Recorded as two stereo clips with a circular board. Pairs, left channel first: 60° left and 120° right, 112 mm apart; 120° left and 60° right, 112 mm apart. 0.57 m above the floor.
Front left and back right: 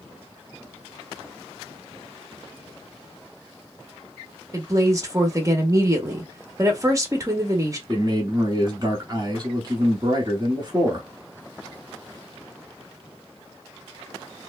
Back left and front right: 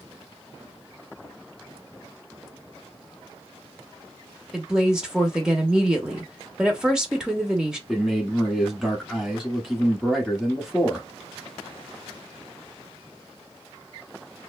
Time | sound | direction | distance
4.5 | a woman speaking | 135° right | 0.7 m
7.9 | a man speaking | 145° right | 1.0 m